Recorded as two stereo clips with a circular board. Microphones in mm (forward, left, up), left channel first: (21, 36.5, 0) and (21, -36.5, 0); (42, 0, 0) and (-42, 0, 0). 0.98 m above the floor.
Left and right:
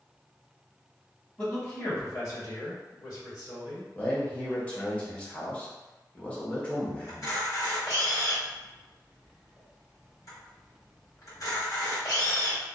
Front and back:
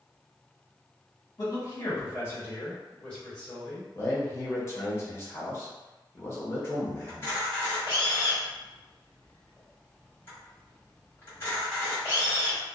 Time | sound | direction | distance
1.4 | a man speaking | 30° left | 1.4 m
4.0 | a man speaking | 30° left | 0.9 m
7.1 | a camera shutter | 60° left | 1.3 m